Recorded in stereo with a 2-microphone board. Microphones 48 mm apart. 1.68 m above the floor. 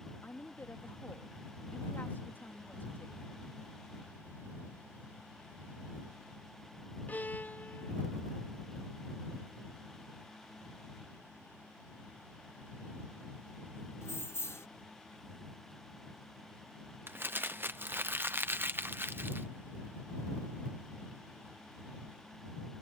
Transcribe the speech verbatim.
I'm in a bit of a hole. Maybe ask you to tell me what to do.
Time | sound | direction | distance
0.2 | a woman speaking | 40° left (ahead or behind) | ?
7.1 | a violin | 40° left (ahead or behind) | ?
14.0 | keys jangling | 70° left (ahead or behind) | ?
17.1 | crumpling | 45° right (ahead or behind) | ?